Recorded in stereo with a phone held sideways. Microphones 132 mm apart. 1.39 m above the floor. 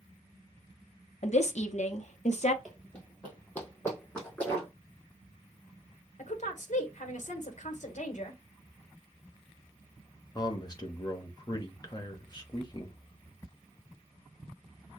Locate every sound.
1.2 s a woman speaking: 60° left (ahead or behind), 0.8 m
2.6 s running footsteps: centre (ahead or behind), 1.7 m; by 4.7 s 15° left (ahead or behind), 3.5 m
6.2 s a woman speaking: 65° left (ahead or behind), 1.2 m
10.3 s a man speaking: 30° left (ahead or behind), 1.0 m